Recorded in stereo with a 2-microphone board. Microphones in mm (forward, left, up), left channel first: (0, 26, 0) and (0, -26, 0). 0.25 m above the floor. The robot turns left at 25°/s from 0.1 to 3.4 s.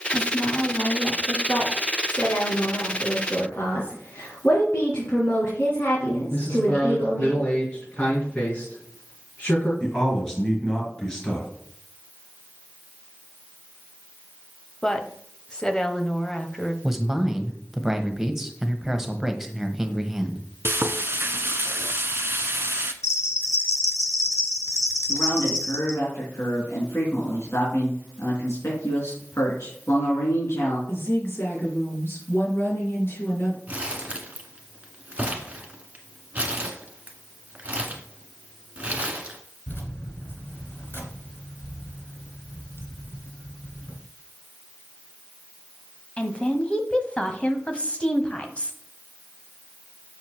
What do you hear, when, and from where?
0.1 s a woman speaking: 135° left, 2 m; by 1.4 s 100° left, 2 m
1.5 s a woman speaking: 115° left, 3.5 m; by 7.3 s 65° left, 3.5 m
6.3 s a man speaking: 40° left (ahead or behind), 3 m
9.8 s a man speaking: 15° left (ahead or behind), 3 m
14.8 s a woman speaking: 15° left (ahead or behind), 1.1 m
16.8 s a man speaking: 10° right (ahead or behind), 1.2 m
20.6 s frying: 50° right (ahead or behind), 0.8 m
23.0 s a bell: 70° left (ahead or behind), 0.8 m
25.1 s a man speaking: 65° left (ahead or behind), 3.5 m
30.9 s a woman speaking: 50° left (ahead or behind), 3.5 m
33.7 s crumpling: 30° right (ahead or behind), 1.8 m
39.7 s keys jangling: 50° left (ahead or behind), 2 m
46.2 s a woman speaking: 25° left (ahead or behind), 1.2 m